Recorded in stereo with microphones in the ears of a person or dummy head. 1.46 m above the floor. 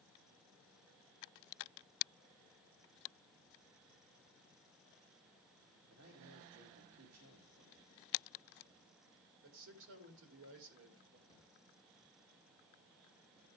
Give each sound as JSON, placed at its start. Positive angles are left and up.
{"t": 5.9, "sound": "a man speaking", "side_deg": -90, "distance_m": 3.0}
{"t": 9.4, "sound": "a man speaking", "side_deg": -85, "distance_m": 3.0}
{"t": 11.3, "sound": "a cupboard door", "side_deg": -15, "distance_m": 5.5}